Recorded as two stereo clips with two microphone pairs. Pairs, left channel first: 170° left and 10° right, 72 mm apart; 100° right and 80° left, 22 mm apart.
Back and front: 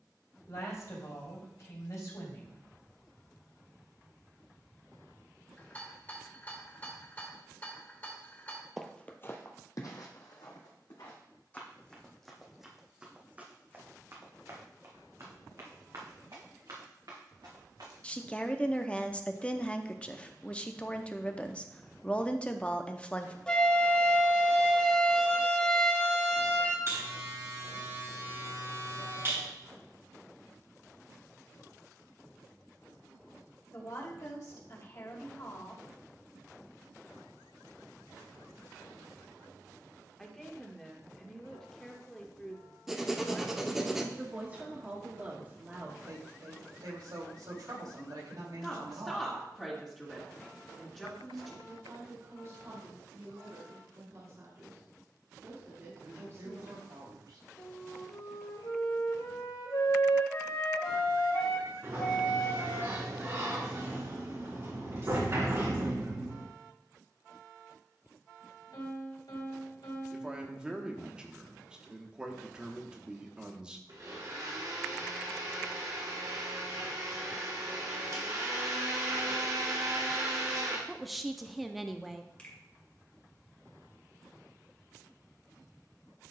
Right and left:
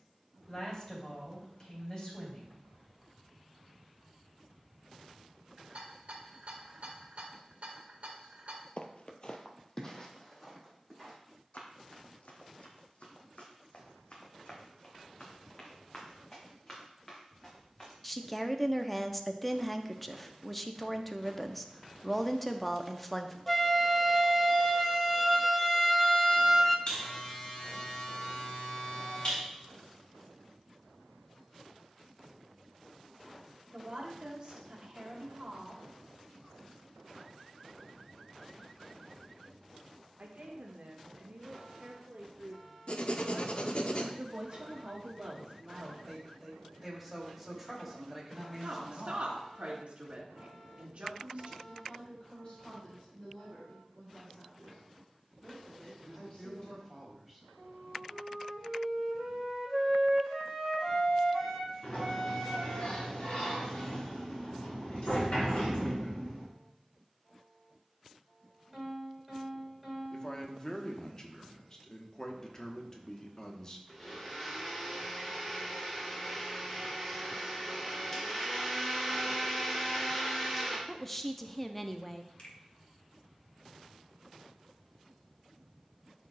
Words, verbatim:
Last of all came the swimming. She carried in her hands a thin handkerchief, which she tore into ribbons, rolled into a ball, and flung. The Water Ghost of Harrowby Hall. I gave him them, and he looked carefully through. The voice from the hall below was loud. They, they, they were so so troublesome that I could not manage them at all. Stop! Cried Mister Redfern, and jumped from his chair. The final correspondence in the library went on Saturday. Most of it was zero hours. If I am very much in earnest and quite determined to be uns... What was she to him, anyway?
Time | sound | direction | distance
0.5 | a woman speaking | 155° right | 3 m
5.6 | a rattle | 105° left | 2.5 m
8.8 | footsteps | 95° right | 0.8 m
11.5 | running footsteps | 120° right | 1.6 m
18.0 | a woman speaking | 150° right | 0.5 m
23.5 | a flute | 145° right | 0.8 m
26.9 | a buzzer | 60° right | 3.5 m
33.7 | a woman speaking | 135° left | 2.5 m
40.2 | a woman speaking | 85° left | 1.4 m
42.9 | writing | 95° right | 0.7 m
44.2 | a woman speaking | 35° left | 1.2 m
46.1 | a man speaking | 10° right | 2.5 m
48.6 | a woman speaking | 85° left | 1.6 m
51.6 | a woman speaking | 55° right | 2.5 m
56.0 | a man speaking | 15° right | 3 m
57.6 | a flute | 170° left | 3.5 m
61.8 | a sliding door | 60° right | 4 m
68.7 | a piano | 165° left | 3.5 m
70.1 | a man speaking | 80° right | 1.0 m
73.9 | a blender | 30° right | 2 m
80.9 | a woman speaking | 95° right | 0.5 m
82.4 | a finger snap | 120° right | 1.5 m